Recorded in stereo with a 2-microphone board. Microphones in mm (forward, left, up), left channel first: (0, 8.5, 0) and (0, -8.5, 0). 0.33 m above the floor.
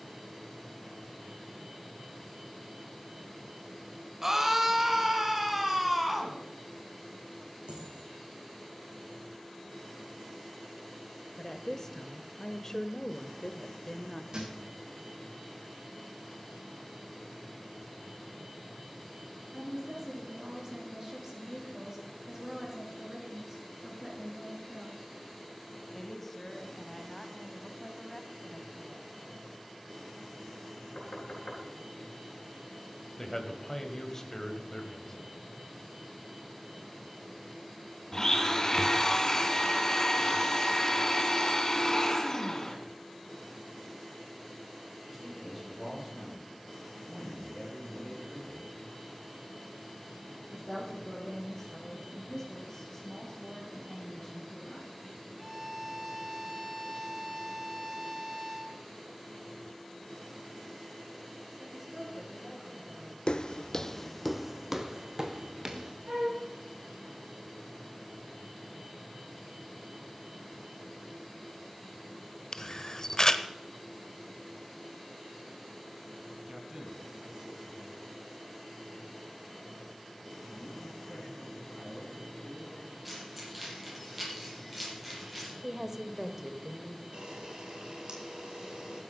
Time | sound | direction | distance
4.2 | a scream | 20° right (ahead or behind) | 1.5 m
7.7 | a dropped coin | 85° right | 6 m
11.4 | a woman speaking | 25° left (ahead or behind) | 0.9 m
14.3 | a thud | 50° right (ahead or behind) | 6 m
19.5 | a woman speaking | 30° right (ahead or behind) | 5.5 m
25.9 | a woman speaking | 10° left (ahead or behind) | 1.9 m
30.9 | knocking | 65° left (ahead or behind) | 4.5 m
33.2 | a man speaking | 25° left (ahead or behind) | 2 m
38.1 | a blender | 25° left (ahead or behind) | 1.8 m
45.1 | a man speaking | 5° right (ahead or behind) | 9 m
50.5 | a woman speaking | 20° left (ahead or behind) | 7.5 m
55.4 | a violin | 55° right (ahead or behind) | 8 m
61.6 | a woman speaking | 25° right (ahead or behind) | 4.5 m
63.3 | footsteps | 60° left (ahead or behind) | 0.8 m
66.1 | a flute | 45° right (ahead or behind) | 3.5 m
72.5 | a camera shutter | 30° left (ahead or behind) | 0.9 m
76.5 | a man speaking | 40° right (ahead or behind) | 3 m
80.4 | a man speaking | 55° left (ahead or behind) | 3.5 m
83.0 | keys jangling | 5° right (ahead or behind) | 8 m
85.6 | a woman speaking | 20° right (ahead or behind) | 1.1 m
87.1 | a camera shutter | 55° right (ahead or behind) | 4 m